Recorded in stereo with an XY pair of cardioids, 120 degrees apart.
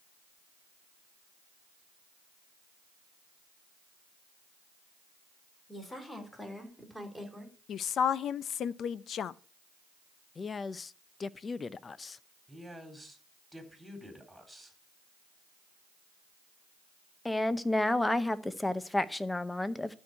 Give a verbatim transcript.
Yes, I have, Clara, replied Edward. You saw him simply jump. He has deputed us. He has deputed us. And now I have the satisfaction, Armand, of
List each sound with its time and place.
5.7 s a woman speaking: 25° left, 4.5 m; by 7.5 s 5° right, 3.5 m
7.7 s a woman speaking: 55° left, 0.6 m
10.3 s a man speaking: 30° left, 0.6 m
12.5 s a man speaking: straight ahead, 4 m
17.2 s a woman speaking: 10° left, 0.8 m